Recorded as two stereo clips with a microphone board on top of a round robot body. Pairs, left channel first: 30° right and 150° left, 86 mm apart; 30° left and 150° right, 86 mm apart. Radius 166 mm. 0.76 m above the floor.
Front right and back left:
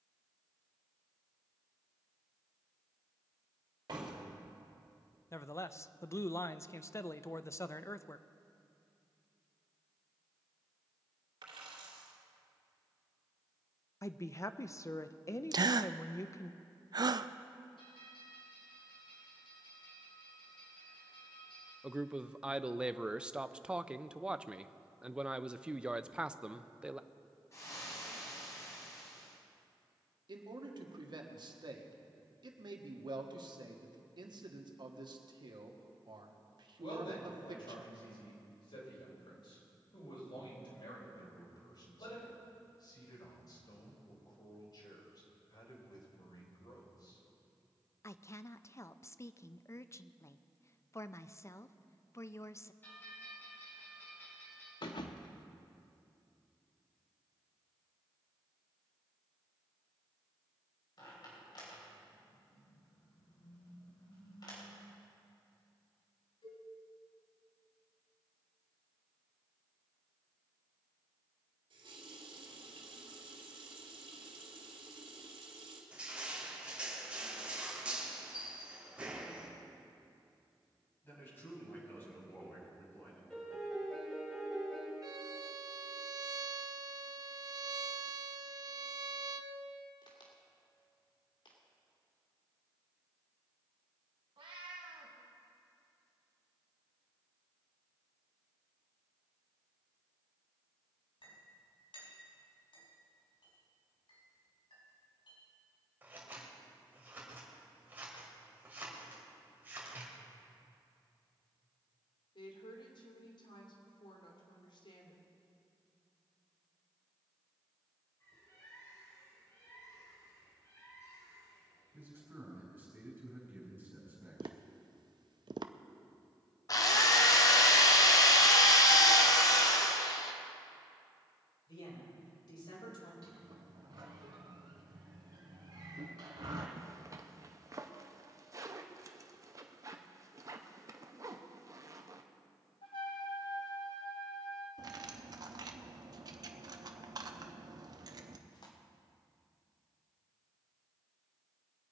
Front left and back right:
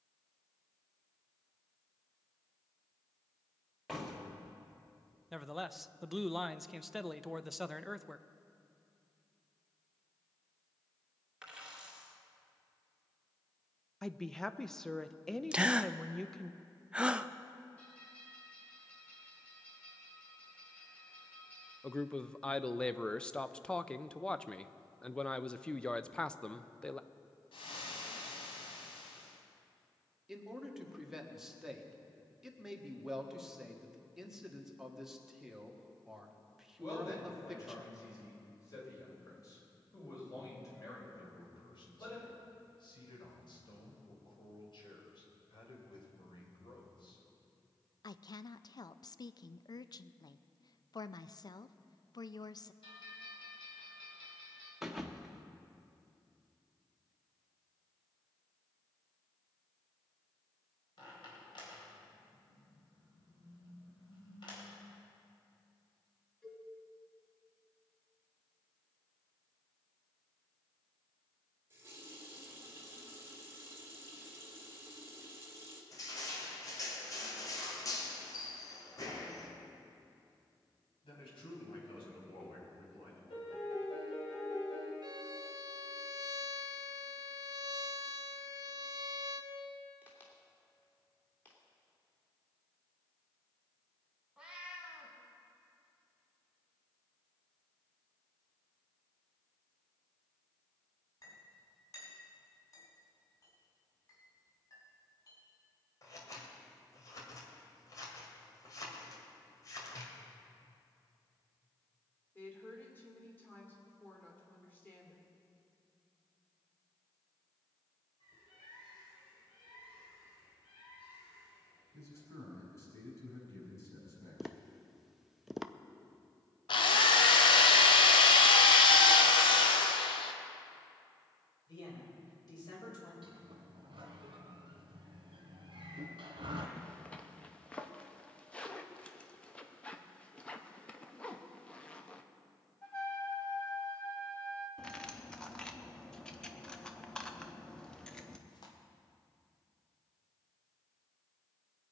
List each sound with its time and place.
3.9 s a door slam: 120° left, 2.5 m
5.3 s a man speaking: 65° right, 0.6 m
11.4 s a dropped coin: 130° left, 2.5 m
14.0 s a woman speaking: 50° right, 0.7 m
15.5 s a gasp: 135° left, 0.5 m
17.8 s a bell: 35° right, 6.5 m
21.8 s a man speaking: 90° left, 0.6 m
27.5 s frying: 25° left, 1.3 m
30.3 s a man speaking: 125° left, 1.6 m
36.8 s a man speaking: 15° right, 4.5 m
41.2 s a man speaking: 5° left, 3.5 m
48.0 s a woman speaking: 15° left, 0.6 m
52.8 s a bell: 35° left, 4 m
54.8 s a thud: 65° right, 0.7 m
61.0 s a squeak: 5° left, 4 m
66.4 s a cowbell: 50° right, 3 m
71.7 s a running tap: 150° left, 2 m
75.9 s crushing: 75° left, 2.5 m
81.0 s a man speaking: 35° left, 5.5 m
83.3 s a piano: 55° left, 6 m
85.0 s a violin: 175° right, 1.1 m
90.0 s a crack: 35° right, 3 m
94.4 s a cat meowing: 130° left, 1.5 m
101.2 s a clink: 20° right, 5 m
106.0 s scissors: 80° left, 1.9 m
112.3 s a woman speaking: 35° right, 3 m
118.2 s a bird: 25° left, 3.5 m
121.9 s a man speaking: 80° left, 6 m
124.4 s tapping: 125° left, 0.6 m
126.7 s a drill: 15° left, 1.0 m
131.7 s a man speaking: 5° right, 5 m
133.2 s a sliding door: 170° right, 1.7 m
136.8 s a zipper: 105° left, 1.0 m
142.8 s a trumpet: 45° right, 0.9 m
144.8 s cutlery clinking: 110° left, 0.8 m
148.5 s tearing paper: straight ahead, 1.7 m